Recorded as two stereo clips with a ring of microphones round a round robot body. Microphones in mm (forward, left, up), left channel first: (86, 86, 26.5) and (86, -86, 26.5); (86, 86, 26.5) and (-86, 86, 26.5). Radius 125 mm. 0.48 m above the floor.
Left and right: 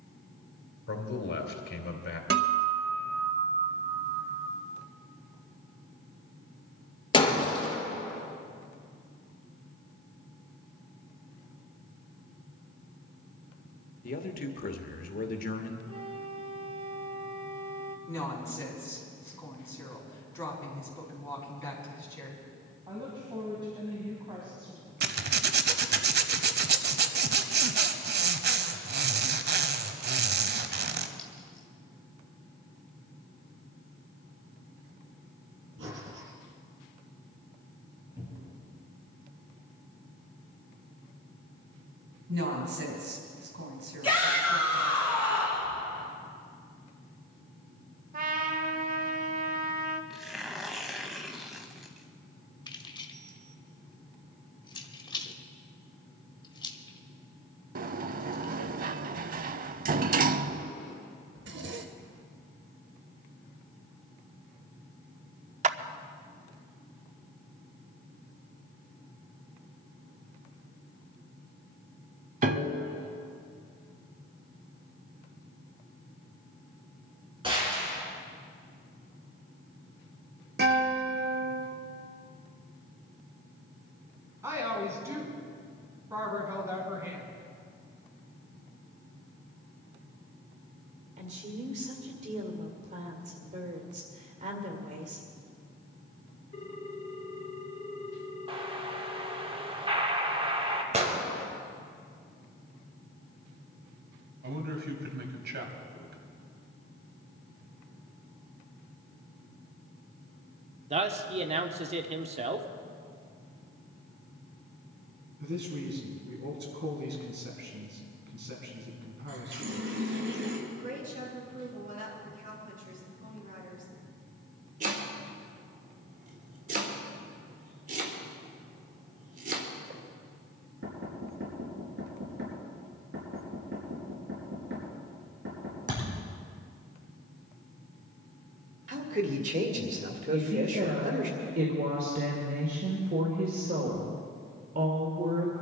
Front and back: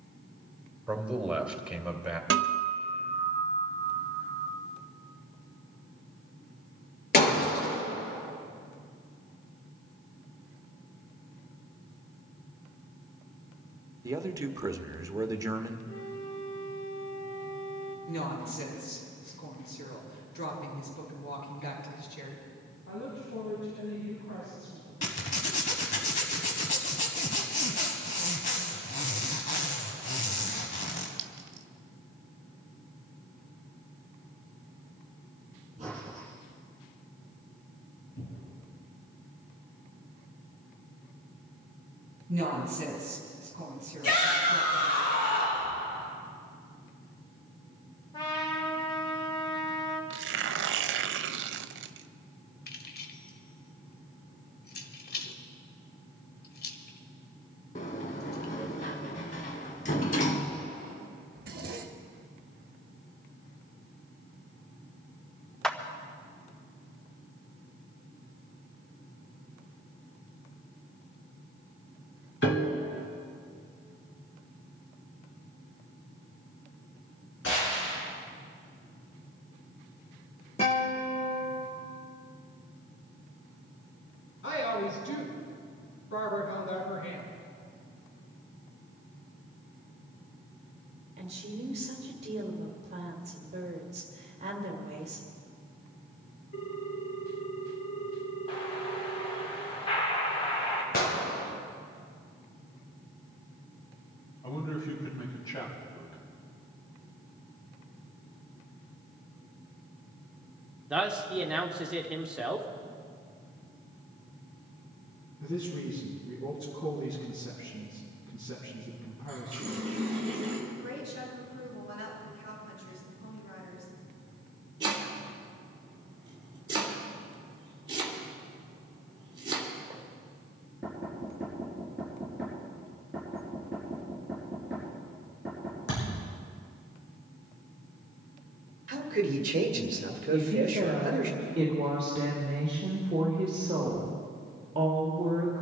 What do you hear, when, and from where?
0.9 s a man speaking: 95° left, 2.5 m
2.3 s a guitar: 140° right, 0.8 m
7.1 s breaking glass: 30° left, 3.5 m
14.0 s a man speaking: 115° left, 1.3 m
15.9 s a flute: 30° right, 2 m
18.1 s a woman speaking: 15° left, 5.5 m
22.9 s a woman speaking: 25° right, 3 m
25.0 s a zipper: 65° right, 0.9 m
31.2 s a clink: 175° left, 1.0 m
35.8 s breathing: 115° right, 6 m
38.2 s a cupboard door: 15° right, 4.5 m
42.3 s a woman speaking: 120° right, 3.5 m
44.0 s a shout: 10° right, 7.5 m
48.1 s a trumpet: 65° right, 1.4 m
50.1 s tearing paper: straight behind, 0.6 m
52.7 s keys jangling: 25° left, 1.4 m
57.8 s a sliding door: 60° right, 0.5 m
61.4 s a zipper: 130° right, 0.7 m
65.6 s a clap: 85° right, 0.5 m
72.4 s a piano: 50° right, 1.3 m
77.4 s a gunshot: 30° right, 5.5 m
80.6 s a guitar: 70° right, 5.5 m
84.4 s a woman speaking: 15° right, 5 m
91.2 s a woman speaking: 135° right, 2 m
96.5 s a ringtone: 40° left, 3.5 m
98.5 s an explosion: 45° right, 1.6 m
100.9 s an explosion: 40° right, 3 m
104.4 s a man speaking: 75° right, 2.5 m
110.9 s a man speaking: 95° right, 1.0 m
115.4 s a man speaking: 75° right, 4 m
119.3 s a running tap: 110° right, 2 m
120.7 s a woman speaking: 50° right, 6.5 m
124.8 s chopping: 120° right, 1.7 m
130.8 s knocking: 90° right, 5 m
135.9 s a thud: 50° right, 5 m
138.9 s a man speaking: 140° right, 1.5 m
140.3 s a woman speaking: 120° right, 1.6 m